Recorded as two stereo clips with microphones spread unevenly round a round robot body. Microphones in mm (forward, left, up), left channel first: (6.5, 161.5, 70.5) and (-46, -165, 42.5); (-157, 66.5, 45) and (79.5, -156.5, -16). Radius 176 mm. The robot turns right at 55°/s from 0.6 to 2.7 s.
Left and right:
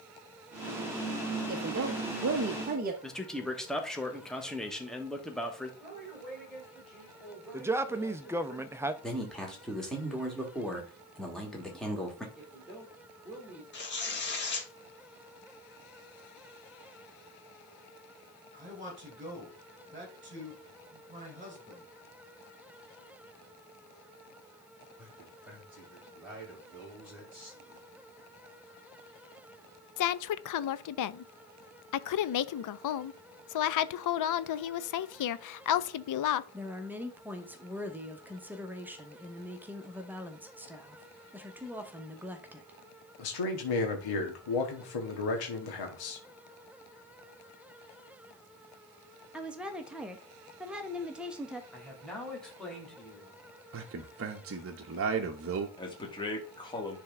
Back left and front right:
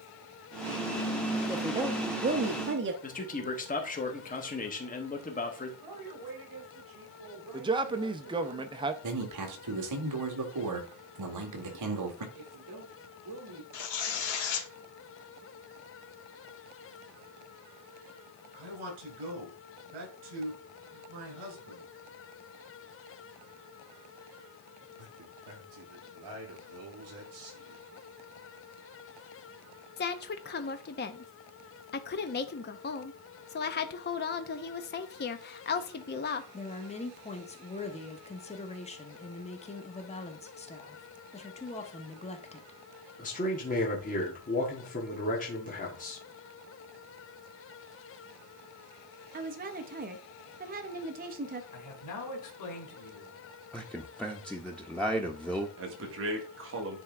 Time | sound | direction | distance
1.5 | a woman speaking | 120° right | 0.8 m
3.0 | a man speaking | straight behind | 1.1 m
5.8 | a woman speaking | 10° right | 3.5 m
7.5 | a man speaking | 40° right | 0.6 m
9.0 | a man speaking | 10° right | 1.7 m
12.3 | a woman speaking | 15° right | 2.5 m
13.7 | tearing paper | 140° left | 1.8 m
18.5 | a man speaking | 30° right | 3.5 m
25.0 | a man speaking | 15° right | 5.5 m
30.0 | a woman speaking | 75° left | 0.5 m
36.5 | a woman speaking | 160° right | 1.0 m
43.2 | a man speaking | 65° left | 1.3 m
49.3 | a woman speaking | 20° right | 0.7 m
51.7 | a man speaking | 170° left | 2.5 m
53.7 | a man speaking | 130° right | 0.8 m
55.8 | a man speaking | straight ahead | 1.5 m